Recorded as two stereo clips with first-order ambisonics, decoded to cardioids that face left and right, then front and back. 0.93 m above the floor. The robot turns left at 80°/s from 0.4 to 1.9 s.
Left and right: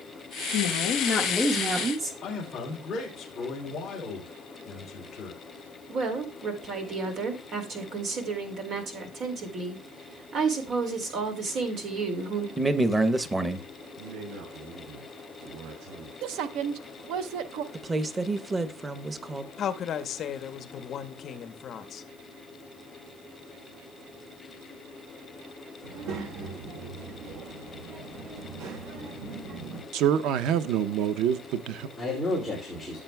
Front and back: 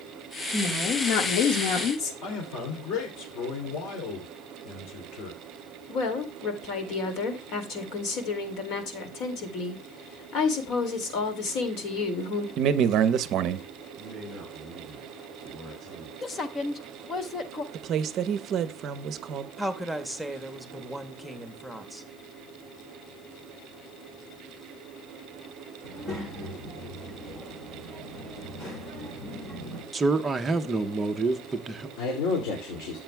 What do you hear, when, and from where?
0.5 s a woman speaking: 75° left, 1.3 m; by 2.1 s 30° right, 1.3 m
2.2 s a man speaking: 15° left, 2.5 m
5.9 s a woman speaking: 40° right, 2 m
12.6 s a man speaking: 165° right, 0.7 m
14.0 s a man speaking: 110° right, 7 m
16.2 s a woman speaking: 65° right, 0.7 m
17.7 s a woman speaking: 155° right, 0.6 m
19.6 s a woman speaking: 95° left, 0.7 m
25.8 s a child speaking: 70° right, 2 m
29.9 s a man speaking: 105° right, 0.6 m
32.0 s a man speaking: 5° right, 2.5 m